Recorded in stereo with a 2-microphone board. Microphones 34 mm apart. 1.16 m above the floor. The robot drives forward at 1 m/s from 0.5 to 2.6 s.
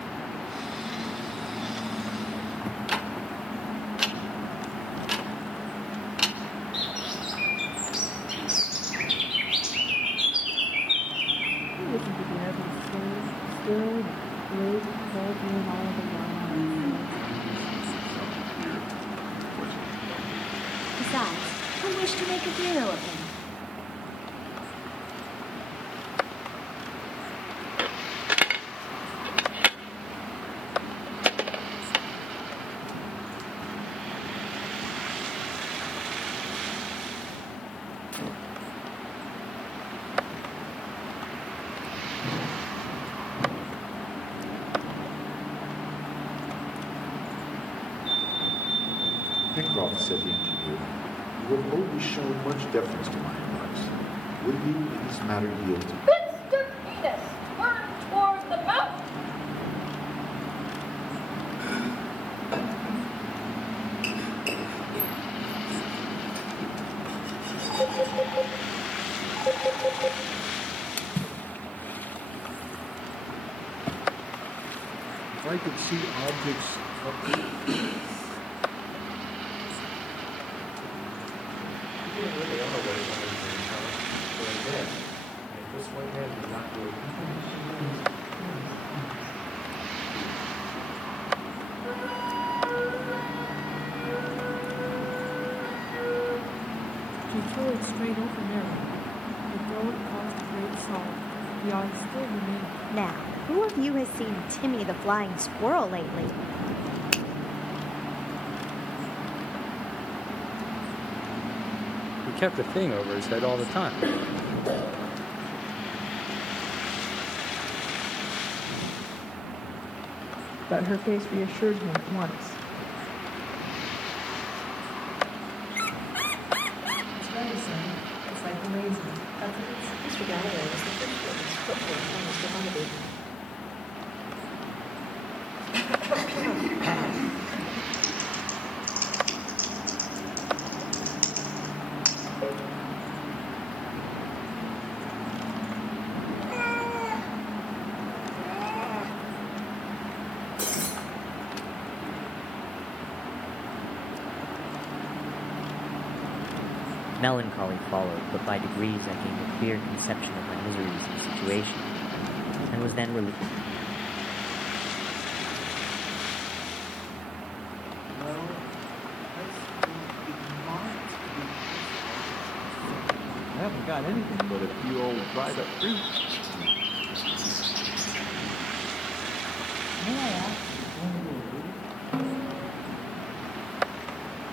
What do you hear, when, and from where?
2.6 s ticking: 20° right (ahead or behind), 1.8 m
6.7 s a bird: 25° right (ahead or behind), 3.5 m
11.8 s a woman speaking: 60° left (ahead or behind), 1.0 m
16.5 s a man speaking: 65° right (ahead or behind), 2.5 m
21.0 s a woman speaking: 30° left (ahead or behind), 1.9 m
27.8 s a dropped coin: 50° right (ahead or behind), 0.7 m
38.1 s a gunshot: 50° left (ahead or behind), 1.1 m
42.2 s a crack: 85° right, 7.5 m
48.0 s a fire alarm: 35° right (ahead or behind), 6.5 m
49.5 s a man speaking: 30° left (ahead or behind), 3.5 m
56.1 s a shout: 30° right (ahead or behind), 2 m
61.6 s chopping: 70° right (ahead or behind), 4.5 m
67.7 s a phone ringing: 10° right (ahead or behind), 2.5 m
71.0 s a splash: 70° left (ahead or behind), 1.1 m
75.3 s a man speaking: 65° right (ahead or behind), 1.0 m
77.2 s throat clearing: 15° left (ahead or behind), 3 m
82.0 s a man speaking: 60° right (ahead or behind), 5 m
87.0 s a woman speaking: 55° right (ahead or behind), 7.5 m
91.8 s a flute: 35° right (ahead or behind), 3.5 m
97.3 s a woman speaking: 70° left (ahead or behind), 1.3 m
102.9 s a woman speaking: 35° left (ahead or behind), 0.6 m
107.1 s a finger snap: 25° left (ahead or behind), 0.7 m
112.3 s a man speaking: 5° right (ahead or behind), 0.5 m
114.0 s a cough: 65° left (ahead or behind), 2 m
120.7 s a woman speaking: centre (ahead or behind), 0.9 m
125.7 s a squeak: 75° left (ahead or behind), 0.8 m
127.1 s a woman speaking: 50° right (ahead or behind), 8 m
130.0 s a woman speaking: 40° right (ahead or behind), 3.5 m
135.6 s throat clearing: 40° right (ahead or behind), 3 m
137.9 s typing on a keyboard: 80° right, 3 m
142.4 s a cowbell: 40° left (ahead or behind), 3.5 m
146.4 s a cat meowing: 30° right (ahead or behind), 2 m
150.6 s breaking glass: 60° right (ahead or behind), 8 m
157.2 s a man speaking: 55° left (ahead or behind), 0.6 m
163.4 s a snare drum: 20° right (ahead or behind), 3.5 m
168.1 s a man speaking: 50° right (ahead or behind), 2 m
173.5 s a man speaking: 15° left (ahead or behind), 0.9 m
175.8 s a bird: 40° right (ahead or behind), 6 m
180.0 s a man speaking: 15° left (ahead or behind), 1.9 m
182.1 s a snare drum: 50° right (ahead or behind), 2 m